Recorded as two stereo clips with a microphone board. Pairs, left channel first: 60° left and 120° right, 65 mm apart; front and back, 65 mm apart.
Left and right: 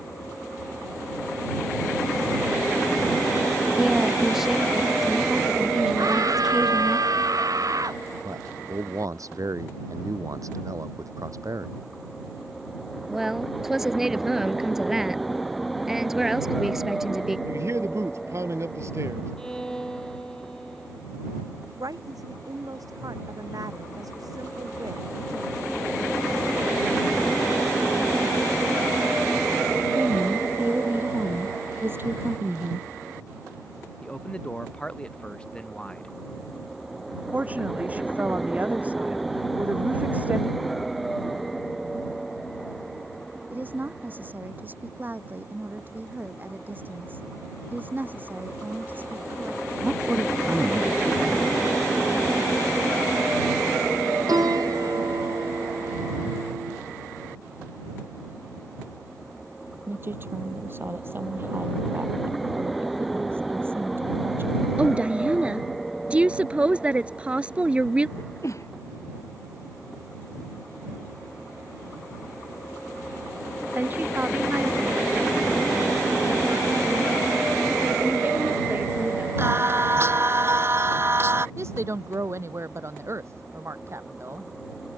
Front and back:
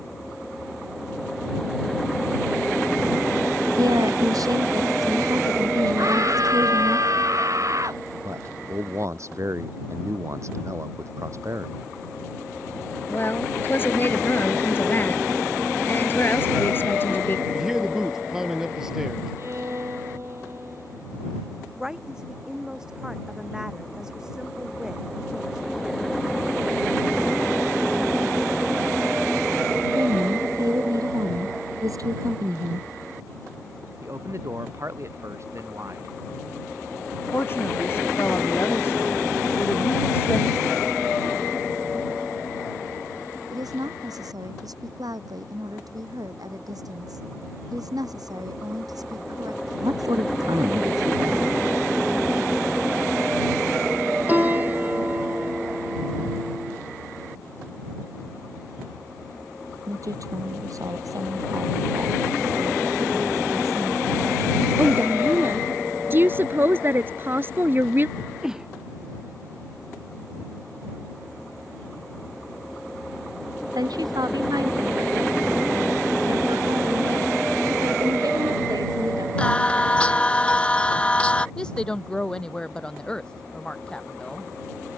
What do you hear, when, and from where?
3.8 s a woman speaking: 160° left; by 7.0 s 155° left
6.0 s a scream: 145° right
8.2 s a man speaking: 145° right
13.1 s a woman speaking: 40° right
17.5 s a man speaking: 100° right
19.4 s a violin: 140° left
21.8 s a woman speaking: 100° right
29.9 s a woman speaking: 170° right
34.0 s a man speaking: 135° left
37.3 s a woman speaking: 55° right
43.5 s a woman speaking: straight behind
49.8 s a man speaking: 165° left
54.3 s a piano: 120° right
59.9 s a woman speaking: 170° right
64.8 s a woman speaking: 175° right
68.2 s a sneeze: 100° left
73.8 s a woman speaking: straight behind
79.4 s singing: 70° right
81.6 s a woman speaking: 75° right